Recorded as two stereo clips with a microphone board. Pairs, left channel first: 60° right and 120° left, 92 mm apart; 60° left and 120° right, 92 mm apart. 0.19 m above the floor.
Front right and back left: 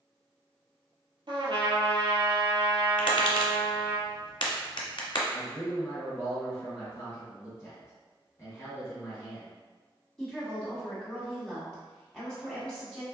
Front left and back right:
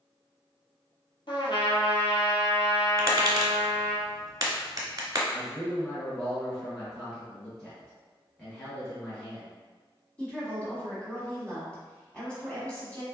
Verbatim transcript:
I drew my revolver from my pocket and looked at it, and held it in my hand. He dribbled over a girl he loved and was forever suggesting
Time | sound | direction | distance
1.3 | a trumpet | 90° left | 0.7 m
3.0 | tapping | 75° right | 0.8 m
5.3 | a man speaking | 20° right | 1.5 m
10.2 | a woman speaking | 5° left | 1.4 m